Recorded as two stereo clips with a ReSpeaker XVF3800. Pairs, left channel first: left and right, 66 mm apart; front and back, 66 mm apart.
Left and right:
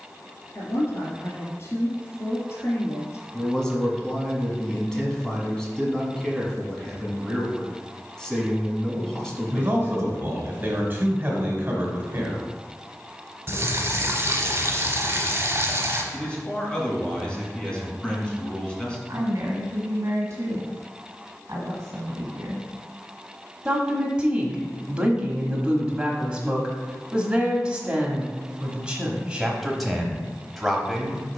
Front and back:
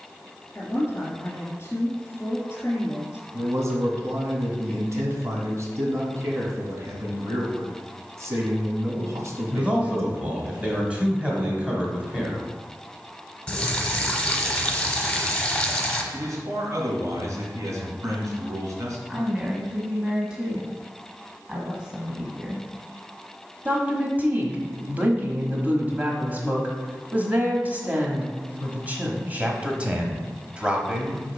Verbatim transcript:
At one time, I had two full trainers. There was a reply that the intent fighters did not care for what happened rearward, stating no hostile It is also a fault if they are too heavily covered with hair. It is far otherwise if he has infringed the rules necessary. I'm married. Who are you married to? I love some of you here. Doctor McTeague, blinking in the blue tobacco smoke, was there to stand for the church. Chapter ten. Dropping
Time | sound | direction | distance
0.6 | a woman speaking | 50° left | 2.5 m
3.3 | a man speaking | 170° left | 1.7 m
9.5 | a man speaking | 120° right | 1.8 m
13.5 | a running tap | 75° right | 0.9 m
16.1 | a man speaking | 165° left | 1.8 m
19.1 | a woman speaking | 105° right | 1.8 m
23.6 | a woman speaking | 150° right | 1.1 m
29.4 | a man speaking | straight behind | 1.0 m